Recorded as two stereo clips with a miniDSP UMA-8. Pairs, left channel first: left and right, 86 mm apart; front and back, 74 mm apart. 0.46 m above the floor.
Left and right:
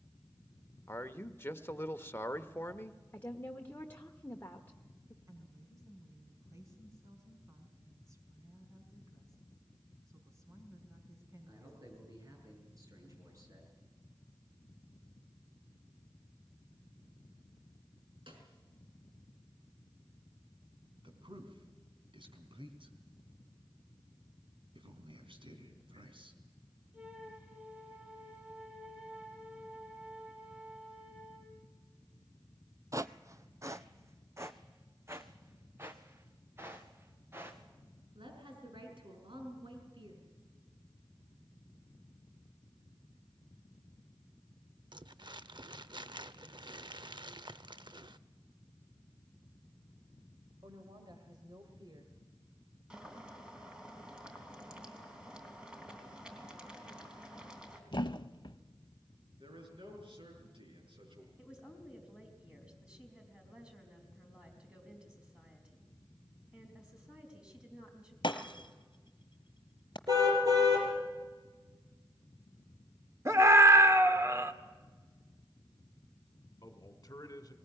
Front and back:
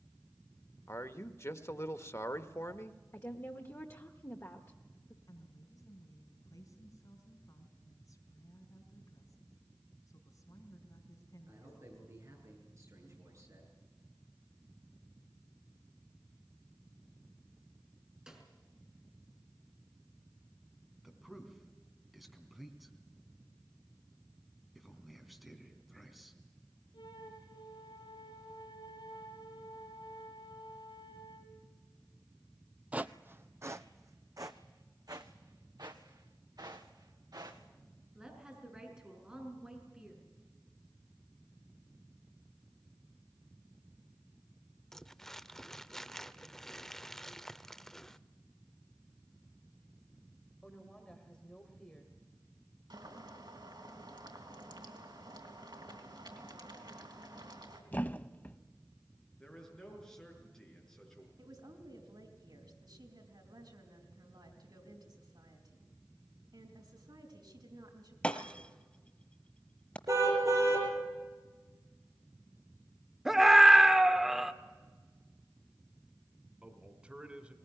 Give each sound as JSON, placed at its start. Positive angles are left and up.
{"t": 0.9, "sound": "a man speaking", "azimuth_deg": 35, "distance_m": 1.0}
{"t": 3.1, "sound": "a woman speaking", "azimuth_deg": 35, "distance_m": 1.0}
{"t": 5.3, "sound": "a woman speaking", "azimuth_deg": -35, "distance_m": 4.5}
{"t": 11.5, "sound": "a man speaking", "azimuth_deg": -135, "distance_m": 7.5}
{"t": 18.3, "sound": "a snare drum", "azimuth_deg": -100, "distance_m": 4.5}
{"t": 21.0, "sound": "a man speaking", "azimuth_deg": -90, "distance_m": 3.5}
{"t": 26.9, "sound": "a flute", "azimuth_deg": -15, "distance_m": 4.5}
{"t": 32.9, "sound": "footsteps", "azimuth_deg": -115, "distance_m": 0.6}
{"t": 38.1, "sound": "a woman speaking", "azimuth_deg": -100, "distance_m": 5.5}
{"t": 44.9, "sound": "crumpling", "azimuth_deg": -85, "distance_m": 0.6}
{"t": 50.6, "sound": "a woman speaking", "azimuth_deg": -80, "distance_m": 2.0}
{"t": 52.9, "sound": "boiling", "azimuth_deg": -170, "distance_m": 3.0}
{"t": 57.9, "sound": "a thud", "azimuth_deg": 65, "distance_m": 0.6}
{"t": 59.4, "sound": "a man speaking", "azimuth_deg": -85, "distance_m": 6.5}
{"t": 61.4, "sound": "a woman speaking", "azimuth_deg": -170, "distance_m": 4.5}
{"t": 68.2, "sound": "breaking glass", "azimuth_deg": 75, "distance_m": 1.2}
{"t": 70.1, "sound": "a car horn", "azimuth_deg": -135, "distance_m": 5.0}
{"t": 73.2, "sound": "a scream", "azimuth_deg": -100, "distance_m": 1.3}
{"t": 76.6, "sound": "a man speaking", "azimuth_deg": 115, "distance_m": 1.8}